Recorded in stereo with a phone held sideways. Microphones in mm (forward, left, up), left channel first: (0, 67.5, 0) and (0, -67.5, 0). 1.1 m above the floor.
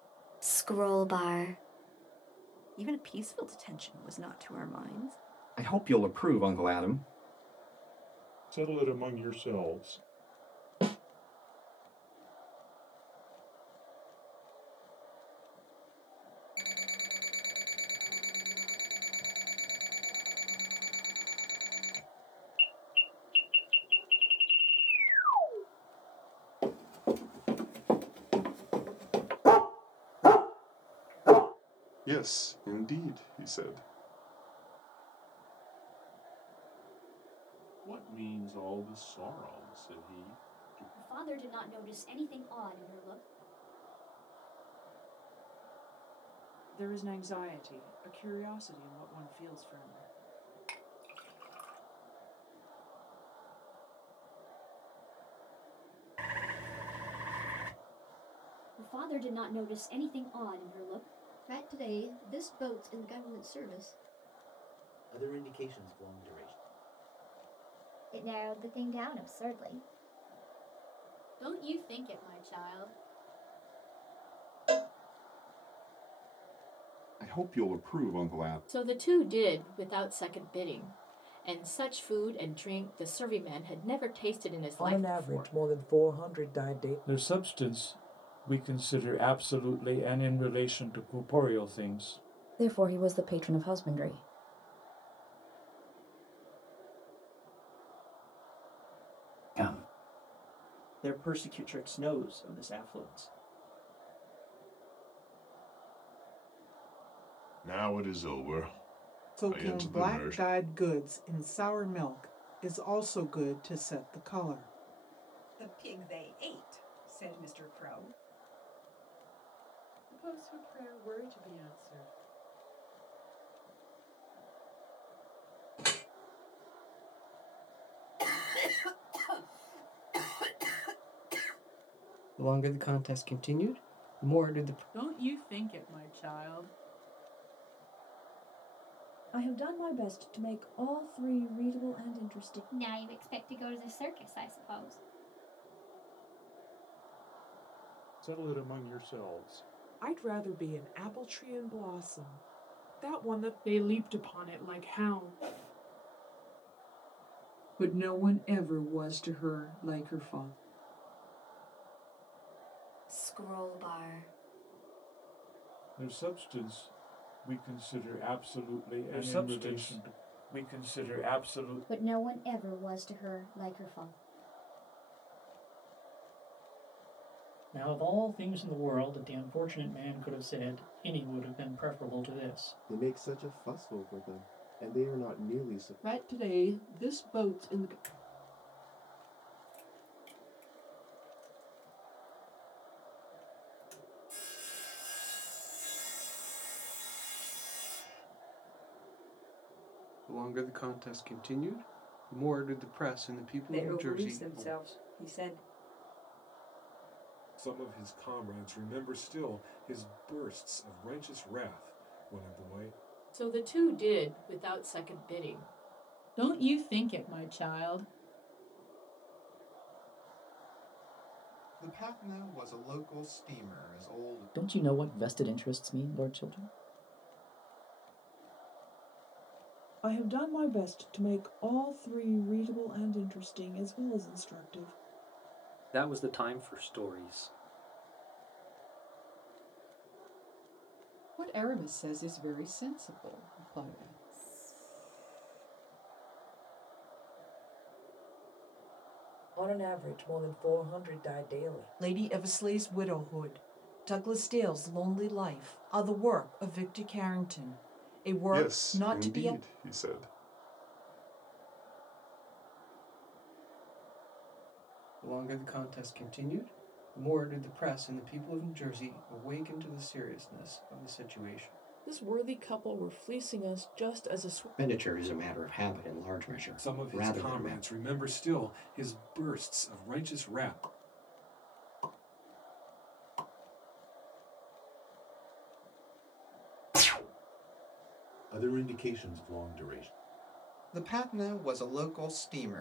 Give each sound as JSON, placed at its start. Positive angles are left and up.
{"t": 0.4, "sound": "a woman speaking", "side_deg": 0, "distance_m": 0.7}
{"t": 2.8, "sound": "a woman speaking", "side_deg": -5, "distance_m": 0.6}
{"t": 5.6, "sound": "a man speaking", "side_deg": 10, "distance_m": 0.6}
{"t": 8.5, "sound": "a man speaking", "side_deg": -65, "distance_m": 0.9}
{"t": 10.8, "sound": "a snare drum", "side_deg": -45, "distance_m": 0.7}
{"t": 16.6, "sound": "an alarm clock", "side_deg": 35, "distance_m": 0.5}
{"t": 22.6, "sound": "an alarm", "side_deg": 45, "distance_m": 0.5}
{"t": 26.6, "sound": "running footsteps", "side_deg": 25, "distance_m": 1.5}
{"t": 29.4, "sound": "a dog barking", "side_deg": 25, "distance_m": 0.7}
{"t": 32.1, "sound": "a man speaking", "side_deg": 30, "distance_m": 0.9}
{"t": 37.9, "sound": "a man speaking", "side_deg": 60, "distance_m": 1.2}
{"t": 41.0, "sound": "a woman speaking", "side_deg": 35, "distance_m": 1.5}
{"t": 46.7, "sound": "a woman speaking", "side_deg": 55, "distance_m": 1.2}
{"t": 50.7, "sound": "a clink", "side_deg": -15, "distance_m": 0.8}
{"t": 56.2, "sound": "a bird", "side_deg": -15, "distance_m": 1.1}
{"t": 58.8, "sound": "a woman speaking", "side_deg": -40, "distance_m": 0.7}
{"t": 61.5, "sound": "a woman speaking", "side_deg": 80, "distance_m": 1.8}
{"t": 65.1, "sound": "a man speaking", "side_deg": 65, "distance_m": 1.5}
{"t": 68.1, "sound": "a woman speaking", "side_deg": -20, "distance_m": 0.8}
{"t": 71.4, "sound": "a woman speaking", "side_deg": 40, "distance_m": 1.3}
{"t": 74.7, "sound": "a cowbell", "side_deg": -45, "distance_m": 0.5}
{"t": 77.2, "sound": "a man speaking", "side_deg": -10, "distance_m": 0.7}
{"t": 78.7, "sound": "a woman speaking", "side_deg": 35, "distance_m": 1.0}
{"t": 84.8, "sound": "a woman speaking", "side_deg": 25, "distance_m": 0.5}
{"t": 87.1, "sound": "a man speaking", "side_deg": 35, "distance_m": 0.7}
{"t": 92.6, "sound": "a woman speaking", "side_deg": -25, "distance_m": 0.6}
{"t": 99.6, "sound": "a man speaking", "side_deg": 85, "distance_m": 1.8}
{"t": 101.0, "sound": "a man speaking", "side_deg": 15, "distance_m": 1.0}
{"t": 107.6, "sound": "a man speaking", "side_deg": 10, "distance_m": 1.0}
{"t": 109.4, "sound": "a woman speaking", "side_deg": 5, "distance_m": 1.0}
{"t": 115.6, "sound": "a woman speaking", "side_deg": 70, "distance_m": 1.8}
{"t": 120.1, "sound": "a woman speaking", "side_deg": 15, "distance_m": 1.5}
{"t": 125.8, "sound": "dripping", "side_deg": 20, "distance_m": 1.4}
{"t": 128.2, "sound": "a cough", "side_deg": 30, "distance_m": 1.4}
{"t": 132.4, "sound": "a man speaking", "side_deg": 65, "distance_m": 0.5}
{"t": 134.9, "sound": "a woman speaking", "side_deg": 15, "distance_m": 0.8}
{"t": 139.3, "sound": "a woman speaking", "side_deg": 75, "distance_m": 0.8}
{"t": 142.7, "sound": "a woman speaking", "side_deg": 50, "distance_m": 1.5}
{"t": 148.2, "sound": "a man speaking", "side_deg": 30, "distance_m": 0.7}
{"t": 150.0, "sound": "a woman speaking", "side_deg": -5, "distance_m": 0.5}
{"t": 153.7, "sound": "a woman speaking", "side_deg": 50, "distance_m": 0.9}
{"t": 155.4, "sound": "a whoosh", "side_deg": 55, "distance_m": 1.0}
{"t": 157.8, "sound": "a woman speaking", "side_deg": 15, "distance_m": 1.6}
{"t": 163.1, "sound": "a woman speaking", "side_deg": 75, "distance_m": 1.7}
{"t": 166.0, "sound": "a man speaking", "side_deg": 35, "distance_m": 0.9}
{"t": 169.1, "sound": "a man speaking", "side_deg": 15, "distance_m": 1.0}
{"t": 171.9, "sound": "a woman speaking", "side_deg": 40, "distance_m": 0.7}
{"t": 177.7, "sound": "a man speaking", "side_deg": 70, "distance_m": 1.5}
{"t": 182.9, "sound": "a man speaking", "side_deg": 75, "distance_m": 0.7}
{"t": 186.0, "sound": "a woman speaking", "side_deg": 55, "distance_m": 1.5}
{"t": 188.0, "sound": "a crack", "side_deg": 50, "distance_m": 1.4}
{"t": 194.3, "sound": "sawing", "side_deg": 70, "distance_m": 1.2}
{"t": 200.3, "sound": "a man speaking", "side_deg": -10, "distance_m": 0.8}
{"t": 203.7, "sound": "a woman speaking", "side_deg": 80, "distance_m": 1.6}
{"t": 207.6, "sound": "a man speaking", "side_deg": 80, "distance_m": 1.7}
{"t": 213.3, "sound": "a woman speaking", "side_deg": 40, "distance_m": 1.4}
{"t": 216.4, "sound": "a woman speaking", "side_deg": 50, "distance_m": 0.8}
{"t": 221.8, "sound": "a man speaking", "side_deg": 70, "distance_m": 1.7}
{"t": 224.6, "sound": "a man speaking", "side_deg": 35, "distance_m": 0.5}
{"t": 230.0, "sound": "a woman speaking", "side_deg": 55, "distance_m": 0.7}
{"t": 235.9, "sound": "a man speaking", "side_deg": -15, "distance_m": 0.7}
{"t": 241.4, "sound": "a woman speaking", "side_deg": -40, "distance_m": 0.8}
{"t": 244.3, "sound": "whispering", "side_deg": 30, "distance_m": 0.8}
{"t": 249.6, "sound": "a woman speaking", "side_deg": 65, "distance_m": 1.6}
{"t": 252.0, "sound": "a woman speaking", "side_deg": -5, "distance_m": 1.0}
{"t": 258.5, "sound": "a man speaking", "side_deg": -25, "distance_m": 0.8}
{"t": 265.2, "sound": "a man speaking", "side_deg": 70, "distance_m": 1.5}
{"t": 272.1, "sound": "a woman speaking", "side_deg": -70, "distance_m": 0.6}
{"t": 274.8, "sound": "a man speaking", "side_deg": 70, "distance_m": 1.1}
{"t": 276.8, "sound": "a man speaking", "side_deg": 80, "distance_m": 1.6}
{"t": 280.8, "sound": "a pop", "side_deg": 65, "distance_m": 1.8}
{"t": 286.9, "sound": "a gunshot", "side_deg": 15, "distance_m": 1.2}
{"t": 288.5, "sound": "a man speaking", "side_deg": 70, "distance_m": 1.7}
{"t": 290.9, "sound": "a man speaking", "side_deg": 0, "distance_m": 1.0}